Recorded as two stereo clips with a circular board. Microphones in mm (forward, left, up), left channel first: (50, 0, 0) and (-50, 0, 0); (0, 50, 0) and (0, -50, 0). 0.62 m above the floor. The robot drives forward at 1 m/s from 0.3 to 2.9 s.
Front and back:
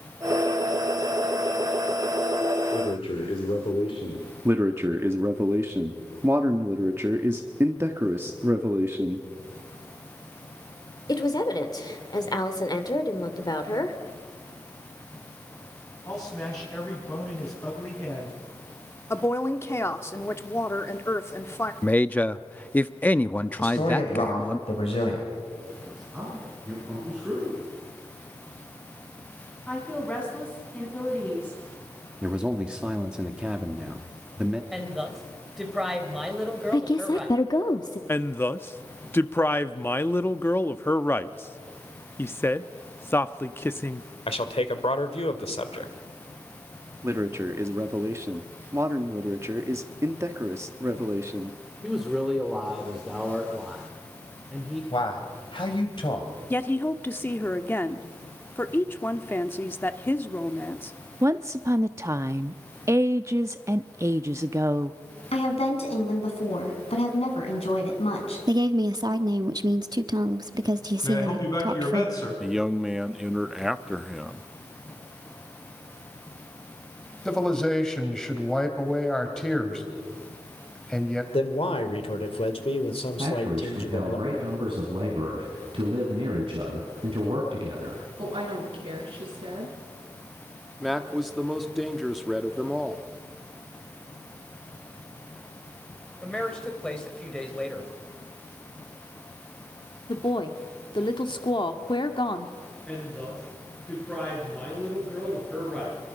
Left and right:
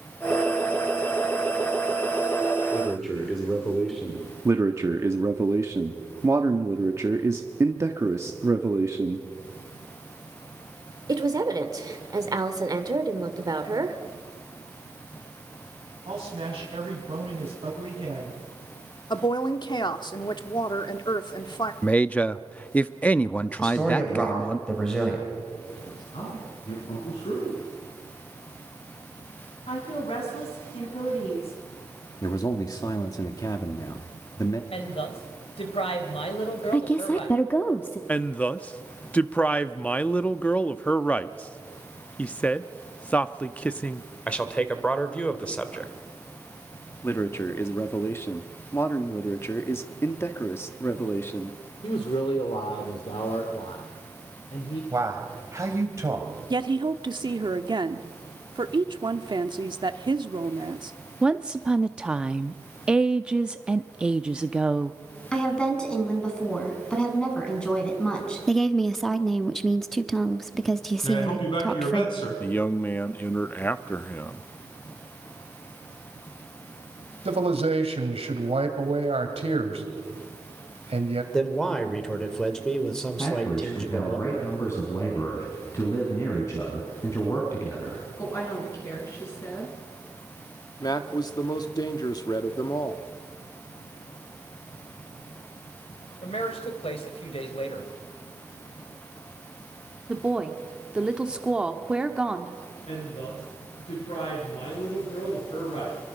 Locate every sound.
2.7 s a man speaking: straight ahead, 2.5 m
4.5 s a man speaking: 130° right, 1.2 m
11.1 s a woman speaking: 45° right, 1.9 m
16.1 s a man speaking: 55° right, 4.5 m
19.1 s a woman speaking: 60° left, 1.3 m
21.8 s a man speaking: 40° left, 0.5 m
23.6 s a man speaking: 5° left, 3.5 m
25.9 s a man speaking: 100° left, 7.5 m
29.7 s a woman speaking: 75° left, 6 m
32.2 s a man speaking: 105° left, 1.3 m
34.7 s a woman speaking: 95° left, 3.5 m
36.7 s a woman speaking: 25° left, 0.9 m
38.1 s a woman speaking: 35° left, 0.7 m
44.3 s a man speaking: 10° left, 1.9 m
47.0 s a man speaking: 135° left, 1.3 m
51.8 s a man speaking: 95° left, 2.5 m
54.9 s a man speaking: 30° right, 3.5 m
56.5 s a woman speaking: 65° right, 1.1 m
61.2 s a woman speaking: 165° right, 0.5 m
65.3 s a woman speaking: 10° left, 5.5 m
68.5 s a woman speaking: 175° left, 1.0 m
71.0 s a man speaking: 55° left, 5.5 m
72.4 s a man speaking: 100° left, 0.6 m
77.2 s a man speaking: 85° right, 3 m
81.3 s a man speaking: 5° left, 2.5 m
83.2 s a man speaking: 150° left, 4.5 m
88.2 s a woman speaking: 150° left, 8.5 m
90.8 s a man speaking: 90° left, 1.5 m
96.2 s a man speaking: 85° left, 3.5 m
100.1 s a woman speaking: 15° right, 1.6 m
102.9 s a woman speaking: 80° left, 8.5 m